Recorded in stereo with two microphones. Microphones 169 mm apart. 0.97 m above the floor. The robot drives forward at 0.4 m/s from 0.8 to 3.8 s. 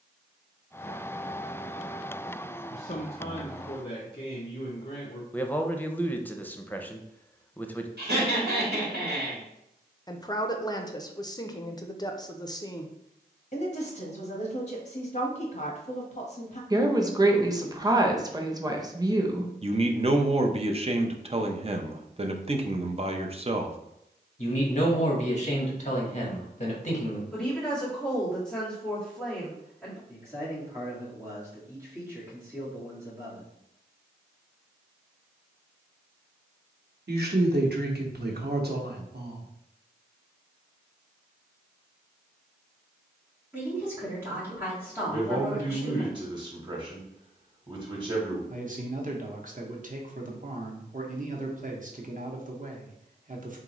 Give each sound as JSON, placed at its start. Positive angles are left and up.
{"t": 2.7, "sound": "a man speaking", "side_deg": 45, "distance_m": 0.5}
{"t": 5.3, "sound": "a man speaking", "side_deg": 10, "distance_m": 0.5}
{"t": 8.0, "sound": "laughter", "side_deg": -70, "distance_m": 2.0}
{"t": 10.1, "sound": "a woman speaking", "side_deg": 25, "distance_m": 0.5}
{"t": 13.5, "sound": "a woman speaking", "side_deg": 40, "distance_m": 1.3}
{"t": 16.7, "sound": "a woman speaking", "side_deg": -20, "distance_m": 0.7}
{"t": 19.6, "sound": "a man speaking", "side_deg": -35, "distance_m": 0.6}
{"t": 24.4, "sound": "a man speaking", "side_deg": 45, "distance_m": 1.4}
{"t": 27.3, "sound": "a woman speaking", "side_deg": 5, "distance_m": 1.7}
{"t": 30.1, "sound": "a man speaking", "side_deg": -15, "distance_m": 1.9}
{"t": 37.1, "sound": "a woman speaking", "side_deg": -70, "distance_m": 1.0}
{"t": 43.5, "sound": "a woman speaking", "side_deg": -15, "distance_m": 2.5}
{"t": 45.1, "sound": "a man speaking", "side_deg": -25, "distance_m": 1.0}
{"t": 48.5, "sound": "a man speaking", "side_deg": -50, "distance_m": 0.9}